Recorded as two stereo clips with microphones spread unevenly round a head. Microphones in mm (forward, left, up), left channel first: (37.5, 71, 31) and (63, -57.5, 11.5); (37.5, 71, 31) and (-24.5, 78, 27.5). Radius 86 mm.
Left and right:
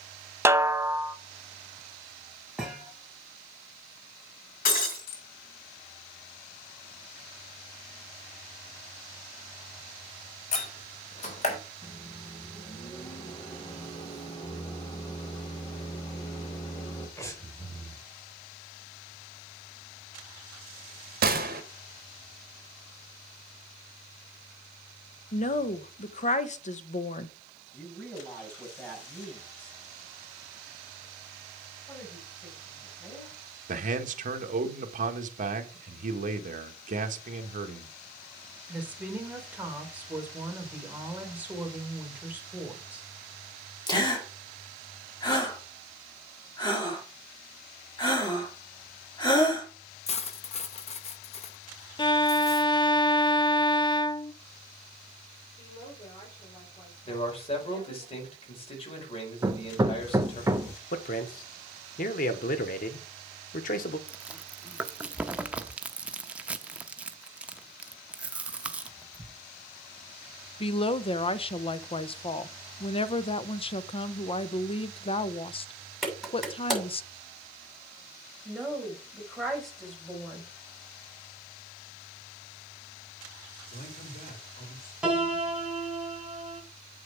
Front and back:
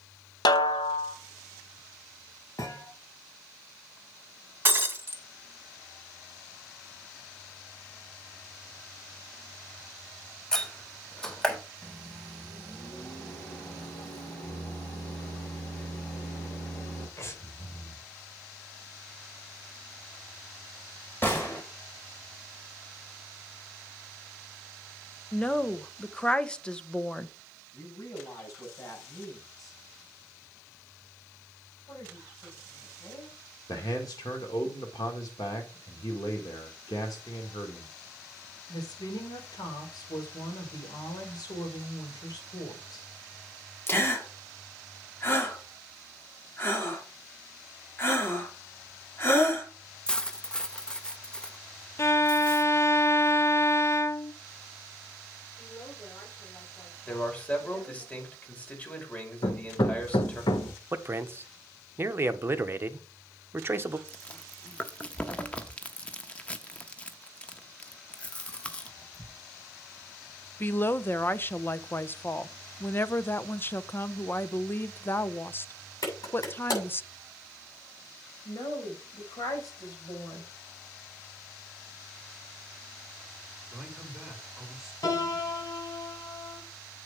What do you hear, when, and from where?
0.5 s a snare drum: 10° right, 0.9 m
2.6 s a thud: 10° left, 3 m
4.7 s breaking glass: 115° left, 2.5 m
10.5 s a door slam: 70° left, 4 m
11.8 s a microwave: 55° left, 7 m
17.2 s breathing: 35° left, 3 m
21.2 s a gunshot: 85° right, 1.2 m
25.3 s a woman speaking: 70° left, 1.1 m
27.7 s a man speaking: 20° left, 6.5 m
31.9 s a woman speaking: 20° left, 6.5 m
33.7 s a man speaking: 60° right, 1.6 m
38.7 s a woman speaking: straight ahead, 4 m
43.9 s a gasp: 45° left, 3.5 m
50.1 s cutlery clinking: 65° left, 0.9 m
52.0 s a violin: 40° left, 0.6 m
55.6 s a woman speaking: 50° left, 4 m
57.0 s a man speaking: 55° left, 5 m
59.4 s hammering: 10° right, 1.1 m
60.9 s a man speaking: 130° left, 1.2 m
64.1 s chewing: 10° left, 0.8 m
70.6 s a woman speaking: 50° left, 0.7 m
76.0 s a clap: 10° left, 7.5 m
78.5 s a woman speaking: 10° left, 6 m
83.7 s a man speaking: 85° left, 3.5 m
85.0 s a piano: 5° left, 4 m